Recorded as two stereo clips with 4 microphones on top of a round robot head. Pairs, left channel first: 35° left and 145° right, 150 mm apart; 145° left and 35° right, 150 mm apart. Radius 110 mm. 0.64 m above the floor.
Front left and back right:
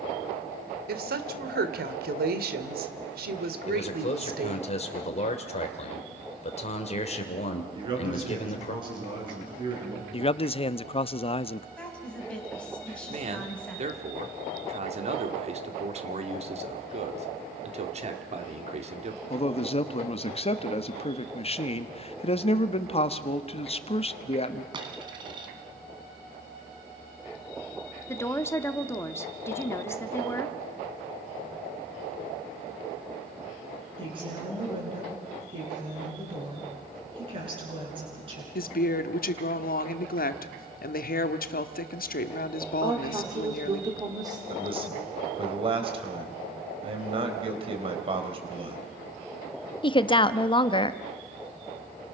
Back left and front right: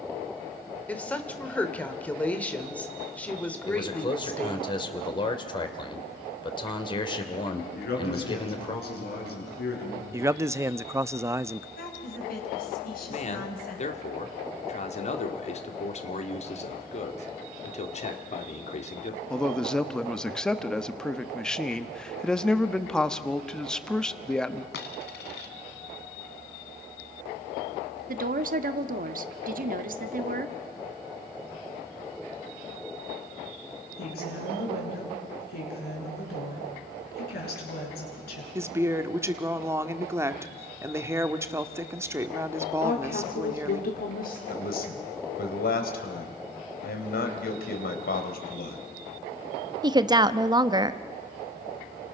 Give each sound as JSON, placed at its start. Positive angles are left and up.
{"t": 0.9, "sound": "a woman speaking", "azimuth_deg": -135, "distance_m": 2.5}
{"t": 3.7, "sound": "a man speaking", "azimuth_deg": 85, "distance_m": 2.0}
{"t": 7.7, "sound": "a man speaking", "azimuth_deg": 160, "distance_m": 8.5}
{"t": 10.1, "sound": "a man speaking", "azimuth_deg": 25, "distance_m": 0.7}
{"t": 11.8, "sound": "a woman speaking", "azimuth_deg": 120, "distance_m": 5.5}
{"t": 13.1, "sound": "a man speaking", "azimuth_deg": 180, "distance_m": 2.5}
{"t": 19.3, "sound": "a man speaking", "azimuth_deg": 60, "distance_m": 1.4}
{"t": 24.7, "sound": "a dropped coin", "azimuth_deg": 155, "distance_m": 2.5}
{"t": 28.1, "sound": "a woman speaking", "azimuth_deg": -35, "distance_m": 1.6}
{"t": 34.0, "sound": "a woman speaking", "azimuth_deg": 160, "distance_m": 10.0}
{"t": 38.5, "sound": "a woman speaking", "azimuth_deg": 35, "distance_m": 1.5}
{"t": 42.8, "sound": "a woman speaking", "azimuth_deg": 155, "distance_m": 2.5}
{"t": 44.5, "sound": "a man speaking", "azimuth_deg": 165, "distance_m": 4.0}
{"t": 49.8, "sound": "a woman speaking", "azimuth_deg": 5, "distance_m": 1.0}